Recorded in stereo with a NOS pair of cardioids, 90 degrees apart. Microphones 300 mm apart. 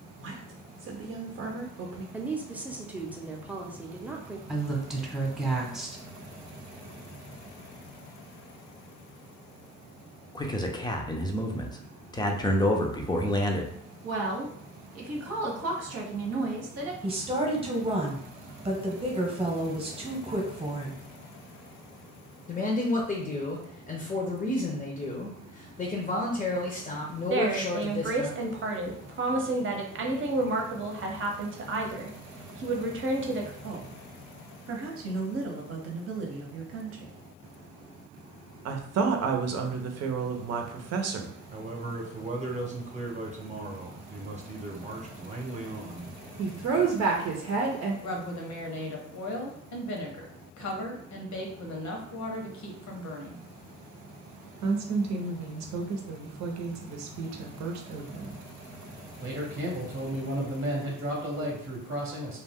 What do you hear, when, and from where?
0.2 s a woman speaking: 45° right, 0.7 m
2.1 s a woman speaking: 5° right, 0.7 m
4.5 s a woman speaking: straight ahead, 0.9 m
10.3 s a man speaking: 15° left, 0.6 m
14.0 s a woman speaking: 55° right, 0.9 m
17.0 s a woman speaking: 20° right, 1.1 m
22.5 s a man speaking: 25° left, 0.7 m
27.3 s a woman speaking: 45° right, 0.9 m
33.6 s a woman speaking: 45° right, 0.9 m
38.6 s a woman speaking: 55° right, 0.7 m
41.5 s a man speaking: 25° right, 0.9 m
46.4 s a woman speaking: 55° right, 0.7 m
48.0 s a woman speaking: 70° left, 0.9 m
54.6 s a woman speaking: 70° right, 0.8 m
59.2 s a man speaking: 35° right, 0.9 m